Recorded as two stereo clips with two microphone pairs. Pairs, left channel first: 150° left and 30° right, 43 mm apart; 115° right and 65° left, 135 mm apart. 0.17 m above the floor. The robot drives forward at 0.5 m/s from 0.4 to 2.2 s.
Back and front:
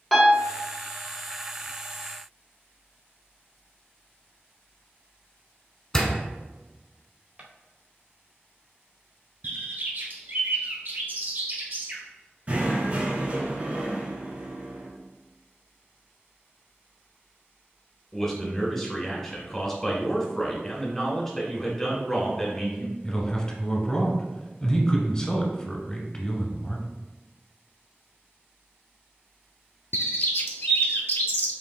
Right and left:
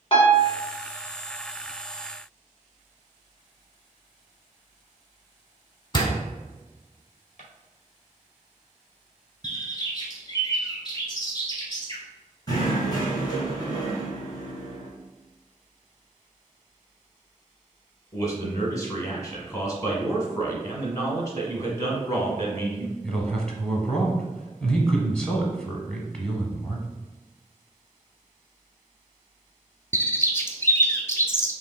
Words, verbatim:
Was the nervous reaction caused by your fright and the knowledge that you had done wrong that made you? It'll have to go abroad, and he couldn't sell it for a great deal in the market.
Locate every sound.
0.1 s a piano: 130° right, 1.2 m; by 0.6 s 135° right, 1.3 m
5.9 s a door slam: 145° right, 0.9 m
7.4 s footsteps: 90° right, 2.0 m
9.4 s a bird: 60° right, 1.4 m
12.5 s knocking: 65° right, 2.0 m
18.1 s a man speaking: 145° right, 1.4 m
23.0 s a man speaking: 170° left, 1.1 m
29.9 s a bird: 175° left, 0.6 m